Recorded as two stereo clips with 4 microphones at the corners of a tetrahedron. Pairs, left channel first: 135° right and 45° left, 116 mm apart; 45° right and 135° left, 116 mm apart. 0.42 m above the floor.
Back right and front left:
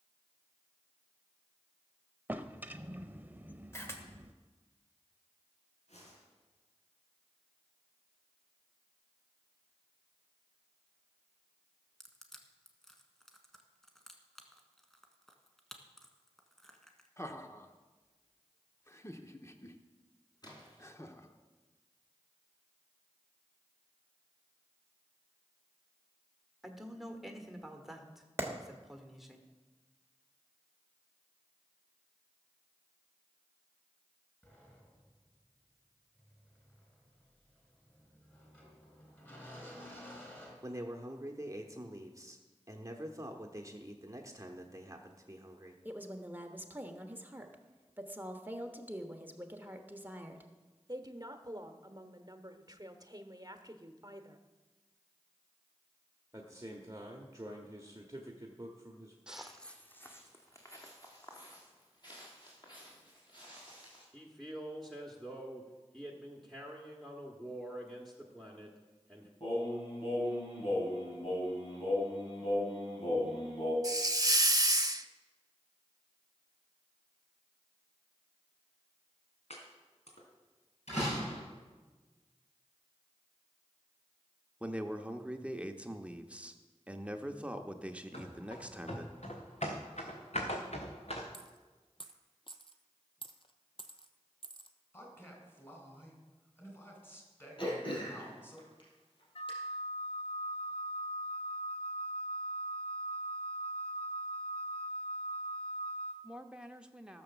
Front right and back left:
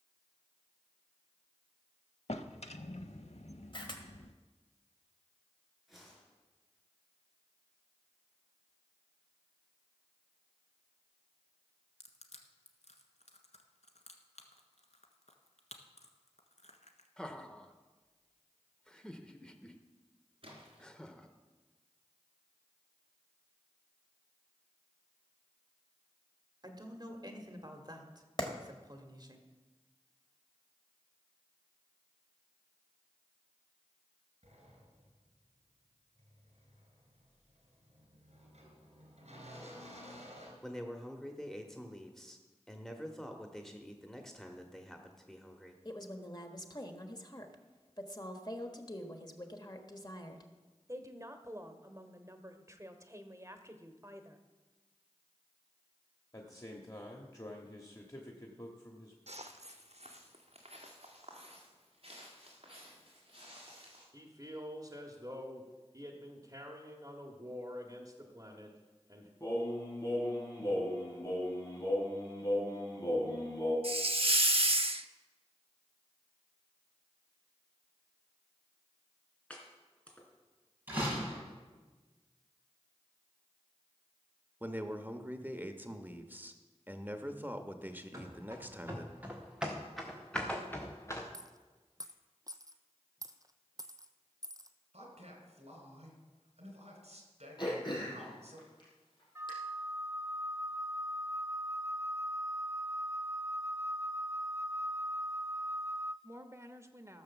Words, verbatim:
Ha ha ha. I don't know anything about that, said Polynesian. When they were hungry, they ate some leaves, and never thought what they should eat the next time that they happened to be hungry. It was when the lad was playing on his harp, but Saul failed to do what his wicked heart desired. They do not belong among the number who trail tamely after you either. At the same time, drawing his certificate book from his... He feels as though he had been carrying on a war against the planet, and boom, boom, boom, boom, boom, boom, boom, boom. When they were hungry, they ate some leaves, and never thought what they should eat the next time that... I can't fly, and if I have to stay in the house... More banners went out.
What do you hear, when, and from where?
2.3 s a drawer: 30° right, 0.6 m
3.7 s a camera shutter: 75° right, 1.4 m
5.9 s a whoosh: 135° right, 4.5 m
12.0 s crushing: 50° right, 1.4 m
17.2 s laughter: 115° right, 0.8 m
20.4 s a splash: 175° left, 3.5 m
26.6 s a man speaking: 130° left, 1.4 m
28.4 s a clap: 20° right, 1.5 m
34.4 s a sliding door: 150° left, 3 m
40.6 s a man speaking: 35° left, 1.1 m
45.9 s a woman speaking: 20° right, 1.2 m
50.9 s a woman speaking: 85° left, 1.0 m
56.3 s a man speaking: 5° right, 1.2 m
59.3 s footsteps: 130° left, 1.2 m; by 64.0 s straight behind, 6.5 m
64.1 s a man speaking: 140° left, 1.4 m
69.4 s singing: 105° right, 4 m
73.8 s a hiss: 100° left, 0.5 m
79.5 s chopping: 125° right, 2.5 m
80.9 s a door slam: 150° right, 7.5 m
84.6 s a man speaking: 105° left, 0.8 m
88.1 s running footsteps: 165° right, 3.5 m; by 91.2 s 105° right, 2.5 m
91.3 s a dropped coin: 170° right, 0.9 m
94.9 s a man speaking: 155° left, 3.5 m
97.6 s throat clearing: 90° right, 3.5 m
99.3 s a flute: 160° right, 0.6 m
106.2 s a woman speaking: 115° left, 0.8 m